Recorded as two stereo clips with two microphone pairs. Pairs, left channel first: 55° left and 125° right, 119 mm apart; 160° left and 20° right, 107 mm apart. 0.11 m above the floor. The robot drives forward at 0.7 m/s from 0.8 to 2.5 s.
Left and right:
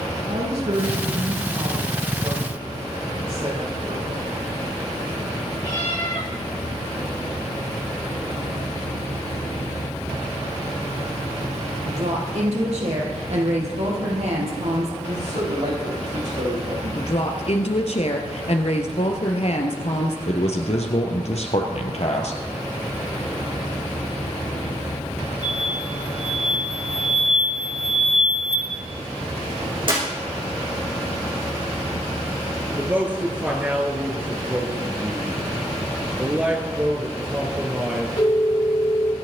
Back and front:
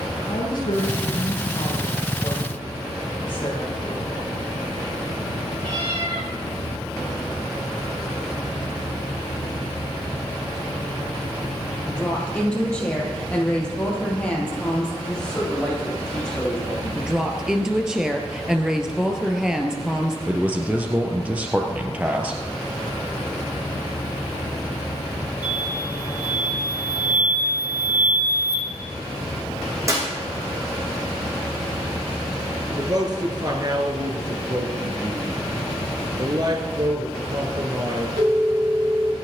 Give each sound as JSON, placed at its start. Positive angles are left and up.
{"t": 0.3, "sound": "a woman speaking", "azimuth_deg": -150, "distance_m": 6.0}
{"t": 5.6, "sound": "a cat meowing", "azimuth_deg": 5, "distance_m": 5.0}
{"t": 11.8, "sound": "a woman speaking", "azimuth_deg": -120, "distance_m": 4.5}
{"t": 15.1, "sound": "a man speaking", "azimuth_deg": -115, "distance_m": 7.0}
{"t": 16.9, "sound": "a woman speaking", "azimuth_deg": 65, "distance_m": 2.0}
{"t": 20.3, "sound": "a man speaking", "azimuth_deg": 55, "distance_m": 2.5}
{"t": 25.4, "sound": "an explosion", "azimuth_deg": 50, "distance_m": 5.0}
{"t": 29.9, "sound": "a clap", "azimuth_deg": -80, "distance_m": 5.0}
{"t": 32.7, "sound": "a man speaking", "azimuth_deg": -50, "distance_m": 2.5}
{"t": 38.2, "sound": "a phone ringing", "azimuth_deg": 15, "distance_m": 6.0}